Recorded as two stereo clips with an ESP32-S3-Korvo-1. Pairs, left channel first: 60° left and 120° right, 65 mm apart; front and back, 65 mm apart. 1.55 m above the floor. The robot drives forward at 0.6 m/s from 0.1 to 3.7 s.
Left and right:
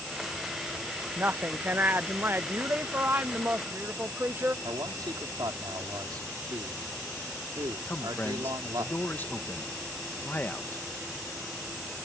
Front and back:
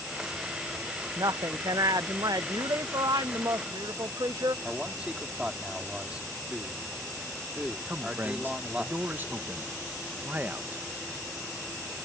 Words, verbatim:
Nothing can add to my beauty, for I'm the most beautiful creature. Our one secret thought now was food. Food. Come, our friends, the door is open. Fly out.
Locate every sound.
1.2 s a woman speaking: straight behind
4.6 s a man speaking: 105° right
7.9 s a man speaking: 120° left